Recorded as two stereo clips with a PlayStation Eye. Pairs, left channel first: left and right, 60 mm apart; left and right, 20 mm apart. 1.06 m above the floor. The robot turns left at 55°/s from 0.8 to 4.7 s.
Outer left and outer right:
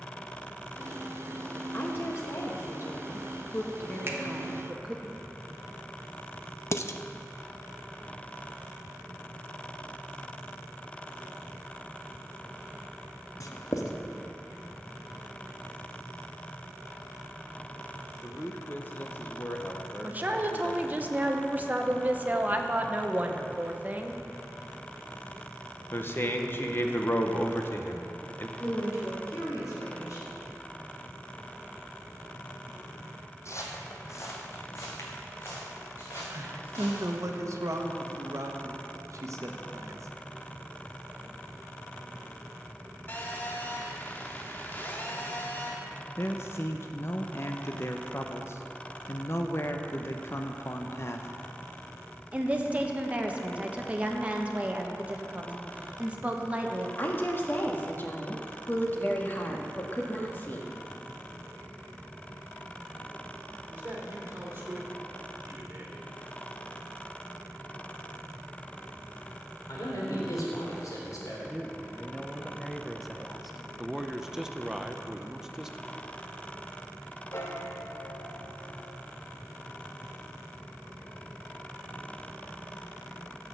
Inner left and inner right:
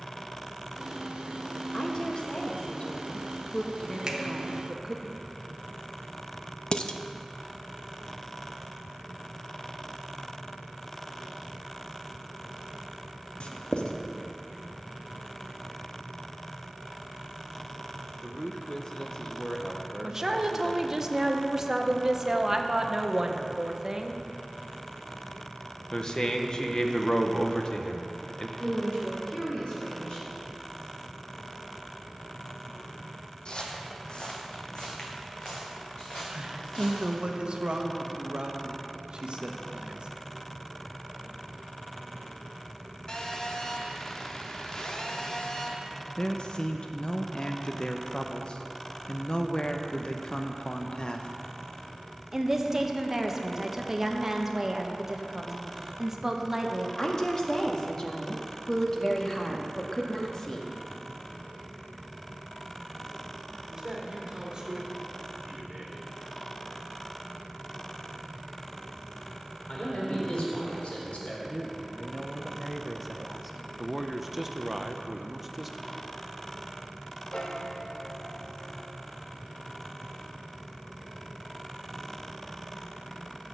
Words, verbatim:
I dare say, said Georgie, who looked very tired, but couldn't. The rude coincidences were, however... When Charlotte told me just now you were stopping Miss Hill, I thought no wonder, poor thing. So saying, she gave the robe over to him, and flew into a furious rage. Hilda, what is wrong with you, Robert? She said to Nancy. There seemed no end to their troubles, and nowhere could they come upon path. In this state of embarrassment, I took a young man's way out of the difficulty, and spoke lightly of... I dare say, said Johnny, who looked very hard, but could not see. Is that you, Tom Swift? You did. I don't envy this life, said the Sarah. We know where the grave is at last. The warriors just arrived were the most distant.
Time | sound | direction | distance
1.7 | a woman speaking | 155° left | 1.2 m
4.1 | a finger snap | 40° right (ahead or behind) | 1.2 m
6.7 | dishes clattering | 50° left (ahead or behind) | 0.6 m
13.4 | writing | 60° left (ahead or behind) | 0.9 m
18.2 | a man speaking | 35° left (ahead or behind) | 0.8 m
20.0 | a woman speaking | 25° right (ahead or behind) | 0.9 m
25.9 | a man speaking | 40° left (ahead or behind) | 0.9 m
28.6 | a woman speaking | 60° left (ahead or behind) | 3.5 m
33.5 | footsteps | 50° left (ahead or behind) | 1.6 m
36.3 | a man speaking | 55° right (ahead or behind) | 1.2 m
43.1 | a phone buzzing | 35° left (ahead or behind) | 1.3 m
46.1 | a man speaking | 45° left (ahead or behind) | 0.7 m
52.3 | a woman speaking | 20° right (ahead or behind) | 1.2 m
57.0 | a woman speaking | 35° left (ahead or behind) | 1.4 m
63.7 | a man speaking | 35° right (ahead or behind) | 2.5 m
69.7 | a man speaking | 75° left (ahead or behind) | 3.5 m
71.5 | a man speaking | centre (ahead or behind) | 0.7 m
73.8 | a man speaking | 10° right (ahead or behind) | 0.6 m
77.3 | a piano | 50° left (ahead or behind) | 0.9 m